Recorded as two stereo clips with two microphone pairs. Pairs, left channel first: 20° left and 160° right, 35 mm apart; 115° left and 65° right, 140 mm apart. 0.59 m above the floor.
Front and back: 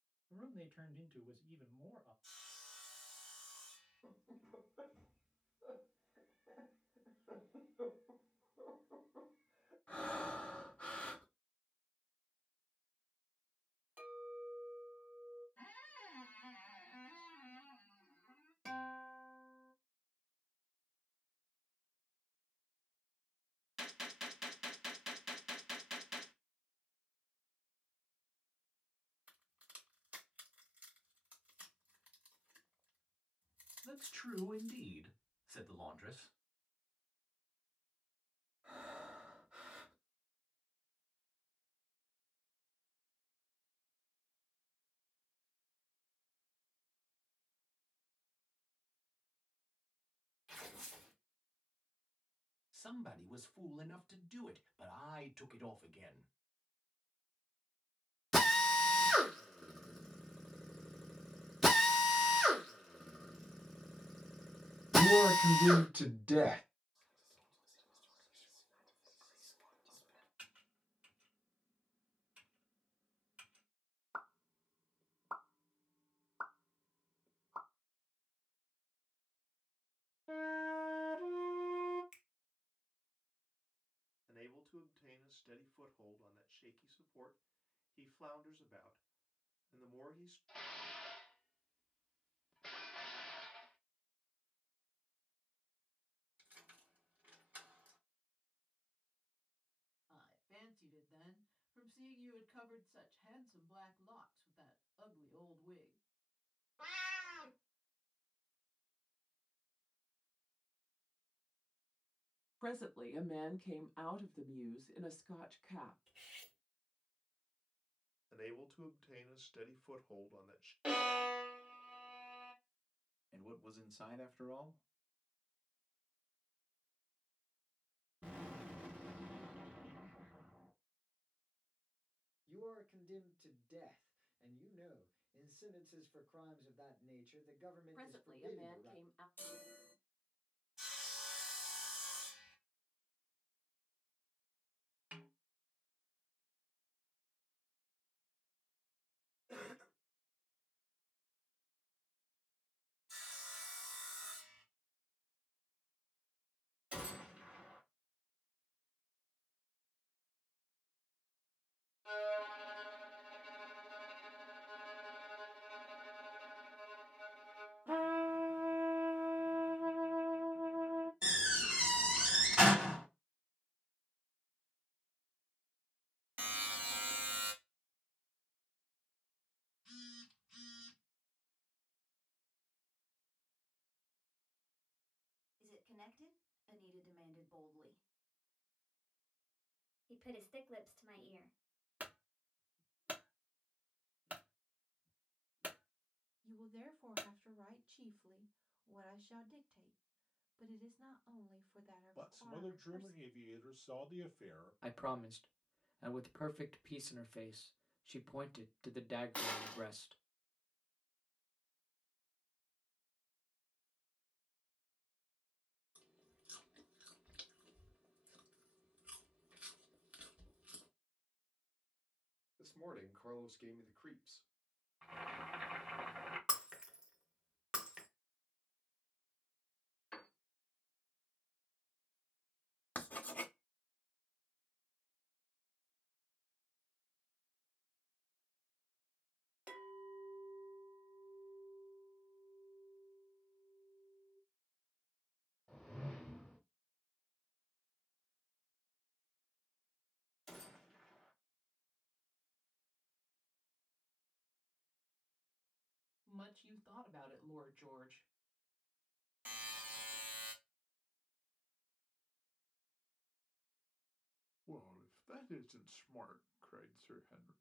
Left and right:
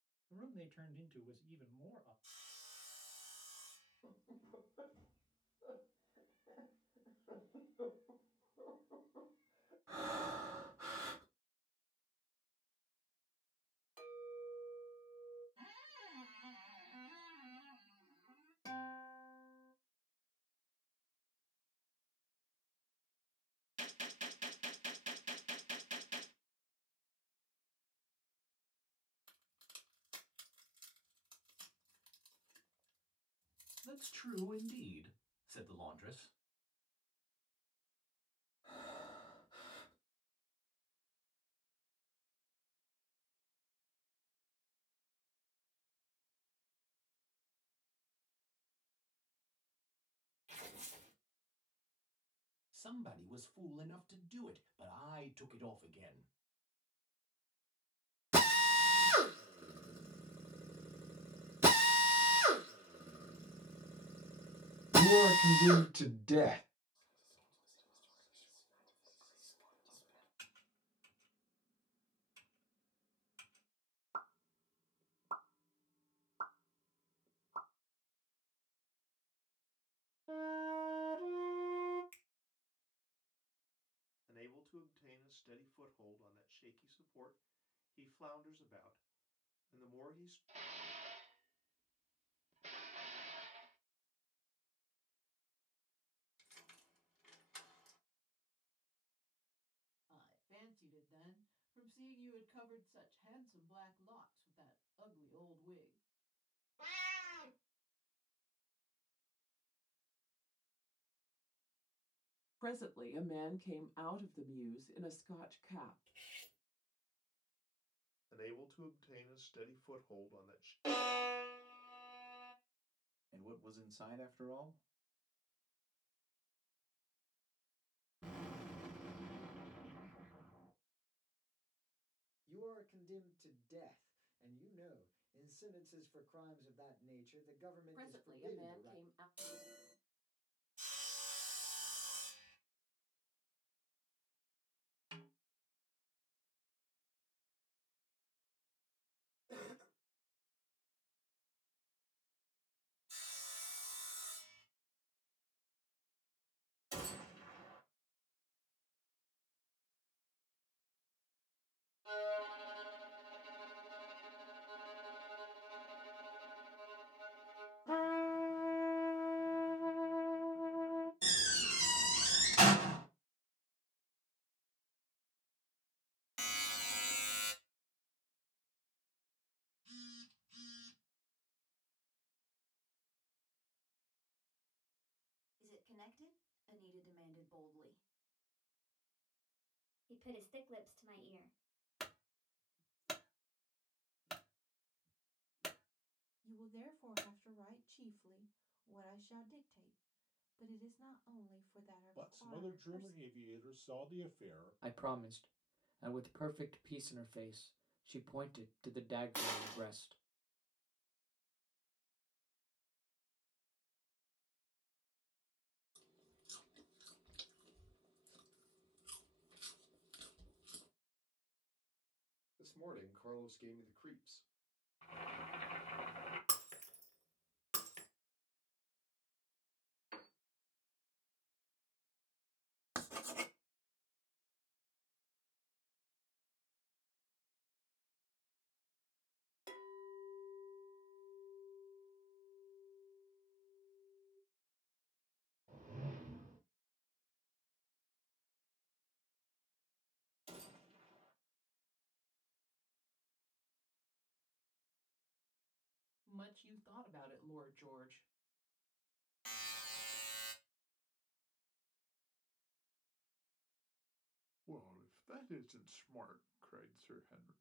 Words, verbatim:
The room they turned into was even more up. "That's true indeed," said the laundress. "Somebody was fool enough to do it, but I took it off again." "More condemned to death." Unable to obtain a steady foothold on that shaky support, he flounders about, and the more he I fancied it then, from seeing you had covered such handsome black locks with that ugly old wig. Presently a man came out of the mews in a Scotch cap. Unable to obtain a steady foothold on that sh- And what was inside after all? "You are condemned to death, and you know, in sentences for crimes of that nature, the government Presently is a man right. came out. "Is it connected?" Anita demanded boldly. He put his thick lips to my ear. "You will therefore have to write chiefly what I shall dictate, but it is not only for that I But some other German aviators saw the affair," I promised, and with perfect peace in her face, she pointed to the dagger on the breast. "This morning, Carlos gave me the creeps." "Much you thought about it, Lord George." "Well, if that isn't smart," cried Sir Henry.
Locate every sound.
0.3 s a man speaking: 145° right, 1.8 m
2.2 s sawing: 75° right, 1.5 m
4.0 s laughter: 115° left, 1.2 m
9.9 s breathing: 10° right, 1.2 m
14.0 s a clink: 145° right, 1.5 m
15.6 s a squeak: 15° right, 0.5 m
18.6 s a guitar: 110° left, 0.9 m
23.8 s a gunshot: 85° right, 0.9 m
29.3 s a crack: 120° right, 1.1 m
33.8 s a man speaking: 95° right, 1.7 m
38.6 s breathing: 160° left, 1.0 m
50.5 s tearing paper: 80° right, 1.1 m
52.7 s a man speaking: 75° right, 1.2 m
58.3 s a drill: 55° right, 0.9 m
64.9 s a man speaking: 145° right, 1.6 m
67.0 s whispering: 115° left, 1.1 m
70.4 s typing on a keyboard: 125° right, 1.4 m
74.1 s a pop: 100° right, 0.6 m
80.3 s a flute: 65° right, 0.8 m
82.1 s a finger snap: 175° left, 0.7 m
84.3 s a man speaking: 40° left, 1.2 m
90.5 s dishes clattering: 50° right, 0.6 m
96.4 s keys jangling: 155° right, 1.3 m
100.1 s a woman speaking: 90° right, 1.7 m
106.8 s a cat meowing: 100° right, 1.0 m
112.6 s a woman speaking: 70° left, 0.8 m
116.1 s cutlery clinking: 75° right, 1.0 m
118.3 s a man speaking: 90° left, 0.6 m
120.8 s a violin: 115° right, 1.6 m
123.3 s a man speaking: 80° right, 0.8 m
128.2 s an explosion: 145° right, 1.7 m
132.5 s a man speaking: 125° right, 1.4 m
137.9 s a woman speaking: 25° right, 0.8 m
139.4 s a chime: 15° left, 0.7 m
140.8 s sawing: 85° right, 0.9 m
145.1 s a snare drum: 120° right, 0.8 m
149.5 s a cough: 110° right, 1.4 m
153.1 s sawing: 80° right, 1.1 m
156.9 s a gunshot: 120° right, 1.6 m
162.1 s a violin: 50° right, 1.4 m
167.9 s a trumpet: 175° right, 0.6 m
171.2 s a door slam: 95° right, 1.4 m
176.4 s a buzzer: 155° right, 1.1 m
179.8 s a phone buzzing: 90° right, 1.6 m
185.6 s a woman speaking: 130° right, 1.5 m
190.1 s a woman speaking: 80° right, 1.5 m
192.0 s a clunk: 155° right, 0.7 m
196.4 s a woman speaking: straight behind, 1.3 m
202.2 s a man speaking: 70° right, 0.7 m
204.8 s a man speaking: 55° right, 0.6 m
209.3 s a gunshot: 45° left, 0.8 m
215.9 s chewing: 115° right, 0.9 m
222.6 s a man speaking: 90° right, 1.5 m
225.0 s boiling: 130° left, 1.0 m
226.5 s breaking glass: 100° right, 0.6 m
230.1 s a piano: 60° right, 0.8 m
232.9 s writing: 5° left, 0.5 m
239.7 s a clink: 120° right, 1.3 m
245.7 s a whoosh: 55° right, 0.9 m
250.5 s a gunshot: 60° right, 0.8 m
256.3 s a woman speaking: 135° right, 1.6 m
259.4 s a buzzer: 165° right, 1.0 m
264.7 s a man speaking: 10° left, 0.6 m